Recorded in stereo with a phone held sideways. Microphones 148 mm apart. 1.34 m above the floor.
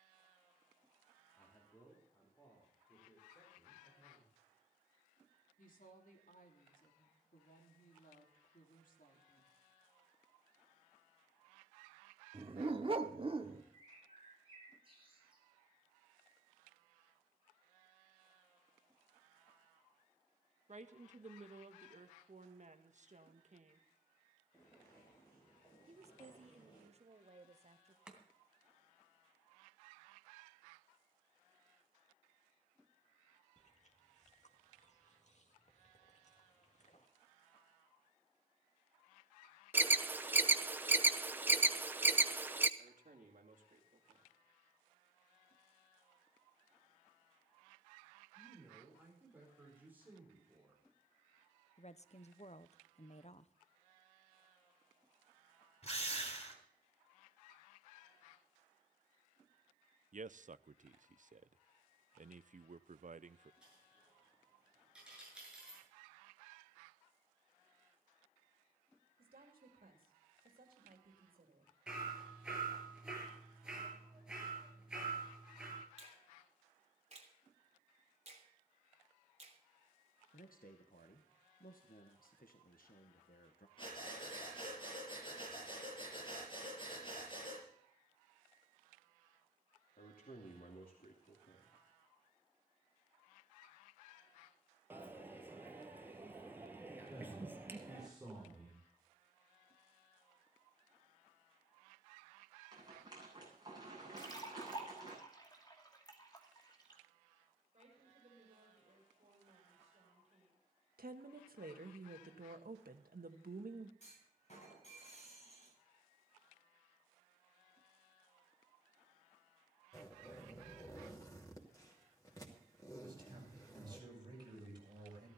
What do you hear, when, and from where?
1.3 s a man speaking: 15° left (ahead or behind), 3 m; by 4.3 s 25° left (ahead or behind), 5.5 m
5.6 s a woman speaking: 65° left (ahead or behind), 3 m
12.3 s a dog barking: 35° right (ahead or behind), 1.0 m
13.7 s a bird: 35° right (ahead or behind), 5 m
20.7 s a woman speaking: 55° right (ahead or behind), 1.5 m
24.5 s footsteps: 15° left (ahead or behind), 6 m; by 26.9 s 30° left (ahead or behind), 9 m
25.9 s a woman speaking: 45° right (ahead or behind), 1.0 m
28.1 s chopping: 5° right (ahead or behind), 2.5 m
33.6 s chewing: 50° left (ahead or behind), 1.9 m
39.7 s an alarm: 15° right (ahead or behind), 0.8 m
42.8 s a man speaking: 65° right (ahead or behind), 3 m
48.4 s a man speaking: 10° right (ahead or behind), 4 m
51.8 s a woman speaking: 50° left (ahead or behind), 0.7 m
55.8 s a drill: 45° left (ahead or behind), 3.5 m
60.1 s a man speaking: 60° right (ahead or behind), 0.5 m
63.6 s a dropped coin: 5° right (ahead or behind), 8 m
69.2 s a woman speaking: 75° right (ahead or behind), 3 m
71.9 s hammering: 5° right (ahead or behind), 6 m
76.0 s a finger snap: 50° right (ahead or behind), 3 m
80.3 s a man speaking: 75° left (ahead or behind), 1.3 m
83.8 s breathing: 35° left (ahead or behind), 6 m
90.0 s a man speaking: 75° left (ahead or behind), 2.5 m
94.9 s a dropped coin: 15° right (ahead or behind), 1.8 m
97.1 s a man speaking: 5° right (ahead or behind), 5.5 m
102.7 s a rattle: 25° right (ahead or behind), 9 m
104.2 s a splash: 30° left (ahead or behind), 2.5 m
107.7 s a woman speaking: 50° right (ahead or behind), 7.5 m
111.0 s a woman speaking: 85° right, 1.4 m
114.0 s a clunk: 50° left (ahead or behind), 8 m
119.9 s a zipper: 20° left (ahead or behind), 2.5 m
123.0 s a man speaking: 30° right (ahead or behind), 9.5 m